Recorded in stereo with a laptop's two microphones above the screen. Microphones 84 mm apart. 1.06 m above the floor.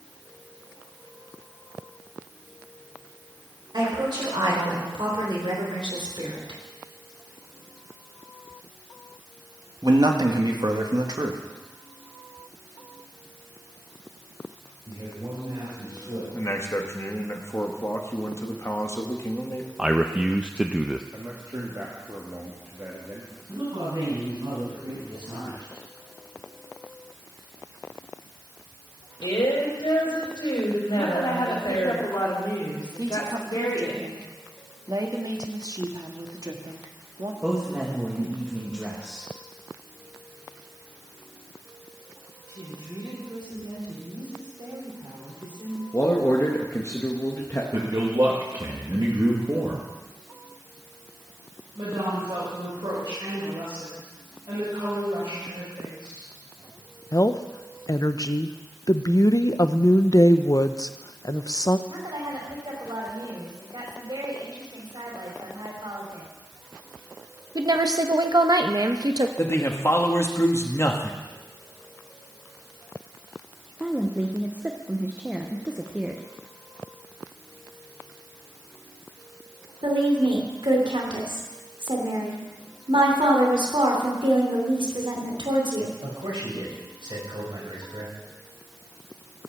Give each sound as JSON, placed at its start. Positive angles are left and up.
{"t": 3.7, "sound": "a woman speaking", "side_deg": -65, "distance_m": 4.5}
{"t": 9.8, "sound": "a man speaking", "side_deg": -55, "distance_m": 1.6}
{"t": 14.8, "sound": "a man speaking", "side_deg": -70, "distance_m": 5.0}
{"t": 16.3, "sound": "a man speaking", "side_deg": 35, "distance_m": 1.1}
{"t": 19.8, "sound": "a man speaking", "side_deg": -15, "distance_m": 0.6}
{"t": 21.1, "sound": "a man speaking", "side_deg": -45, "distance_m": 1.5}
{"t": 23.5, "sound": "a man speaking", "side_deg": -65, "distance_m": 6.0}
{"t": 29.2, "sound": "a woman speaking", "side_deg": 80, "distance_m": 4.5}
{"t": 31.0, "sound": "a woman speaking", "side_deg": 60, "distance_m": 3.0}
{"t": 33.0, "sound": "a woman speaking", "side_deg": -50, "distance_m": 1.6}
{"t": 37.4, "sound": "a man speaking", "side_deg": -30, "distance_m": 1.7}
{"t": 42.5, "sound": "a woman speaking", "side_deg": -65, "distance_m": 4.0}
{"t": 45.9, "sound": "a man speaking", "side_deg": 35, "distance_m": 1.0}
{"t": 47.7, "sound": "a man speaking", "side_deg": -60, "distance_m": 1.9}
{"t": 51.8, "sound": "a woman speaking", "side_deg": -85, "distance_m": 5.5}
{"t": 57.1, "sound": "a woman speaking", "side_deg": 45, "distance_m": 0.6}
{"t": 61.9, "sound": "a woman speaking", "side_deg": -65, "distance_m": 4.5}
{"t": 67.5, "sound": "a woman speaking", "side_deg": -55, "distance_m": 1.1}
{"t": 69.4, "sound": "a man speaking", "side_deg": 35, "distance_m": 1.7}
{"t": 73.8, "sound": "a woman speaking", "side_deg": -20, "distance_m": 0.7}
{"t": 79.8, "sound": "a woman speaking", "side_deg": -85, "distance_m": 2.5}
{"t": 86.0, "sound": "a man speaking", "side_deg": -85, "distance_m": 5.0}